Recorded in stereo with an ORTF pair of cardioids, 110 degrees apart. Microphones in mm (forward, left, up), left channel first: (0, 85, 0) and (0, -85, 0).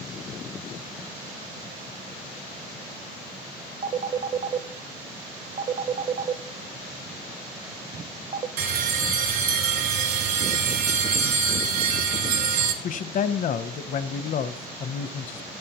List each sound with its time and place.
3.8 s a phone ringing: 40° right, 0.7 m
8.6 s a bell: 65° right, 2 m
12.8 s a man speaking: 50° left, 0.8 m